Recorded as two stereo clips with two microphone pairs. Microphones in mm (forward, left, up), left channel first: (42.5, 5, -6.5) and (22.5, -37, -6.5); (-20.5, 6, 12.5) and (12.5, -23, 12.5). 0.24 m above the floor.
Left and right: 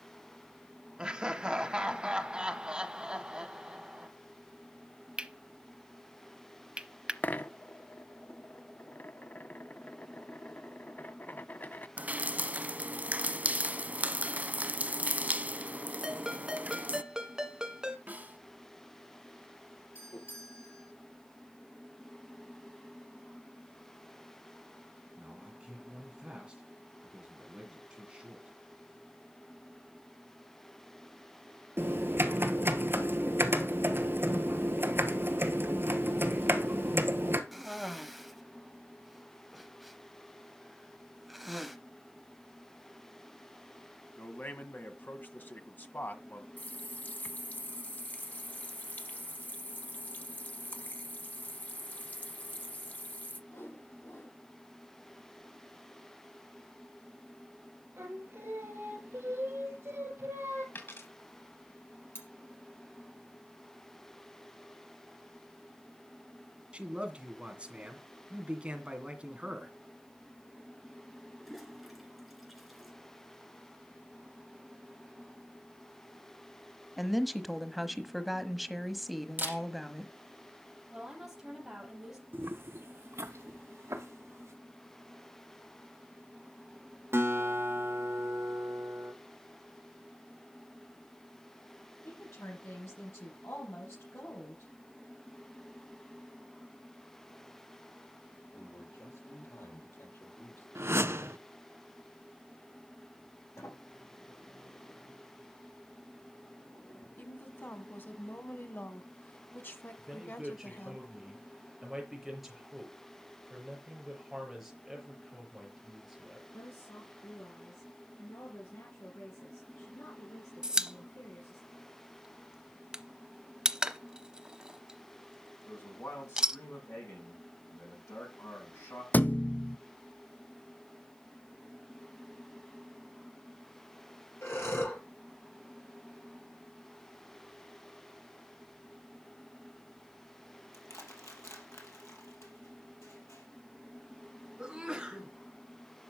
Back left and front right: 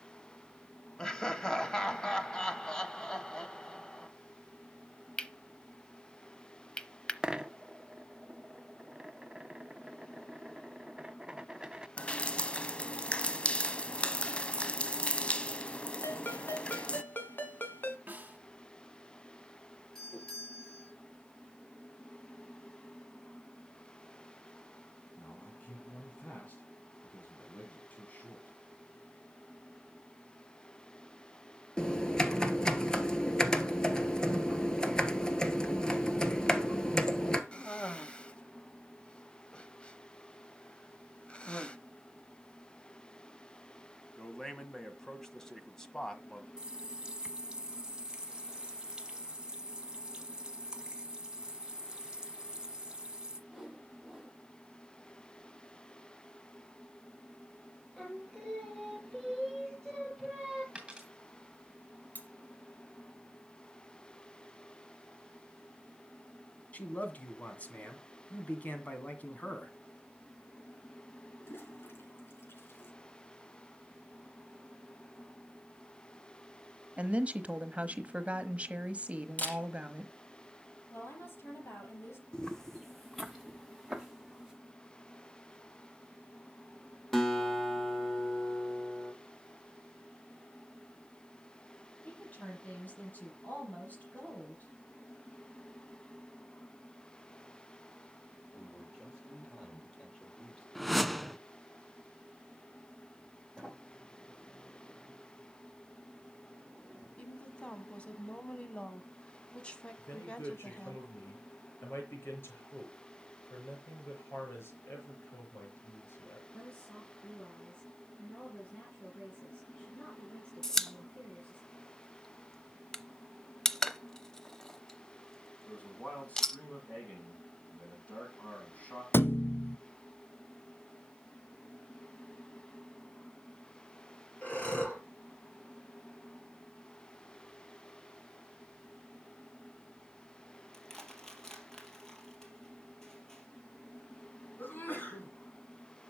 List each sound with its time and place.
1.0 s laughter: 165° right, 1.1 m
5.2 s cutlery clinking: 170° right, 0.7 m
7.2 s a dropped coin: 25° left, 0.5 m
12.0 s dripping: 165° right, 0.5 m
16.0 s a ringtone: 170° left, 1.5 m
18.1 s a snare drum: 75° right, 1.3 m
19.9 s a doorbell: 55° left, 6 m
25.2 s a man speaking: straight behind, 2.5 m
31.8 s typing on a keyboard: 150° right, 1.4 m
37.5 s a cough: 150° left, 1.0 m
44.2 s a man speaking: 65° left, 1.6 m
46.6 s a running tap: 25° left, 1.2 m
53.5 s a whoosh: 50° left, 6.5 m
58.0 s singing: 145° right, 3.5 m
60.8 s a dropped coin: 30° left, 3 m
62.1 s cutlery clinking: 95° left, 2 m
66.7 s a man speaking: straight behind, 2 m
71.4 s a toilet flushing: 155° left, 3.5 m
77.0 s a woman speaking: 25° right, 1.0 m
79.4 s a camera shutter: 165° right, 5 m
80.9 s a woman speaking: 160° left, 5 m
82.3 s footsteps: 150° right, 0.8 m; by 84.5 s 125° right, 3 m
87.1 s a guitar: 140° right, 1.7 m
92.0 s a woman speaking: 90° left, 6.5 m
98.5 s a man speaking: 65° left, 7.5 m
100.8 s a whoosh: 130° right, 0.5 m
103.6 s a sliding door: 65° left, 6 m
107.2 s a woman speaking: 85° left, 1.6 m
110.0 s a man speaking: 160° left, 5 m
116.5 s a woman speaking: 75° left, 3 m
120.6 s a pop: 160° right, 0.7 m
125.7 s a man speaking: 80° left, 8 m
129.1 s a thud: 110° left, 0.6 m
134.4 s breathing: 85° left, 4.5 m
140.7 s crushing: 60° left, 2.5 m
144.6 s a sneeze: 170° left, 3 m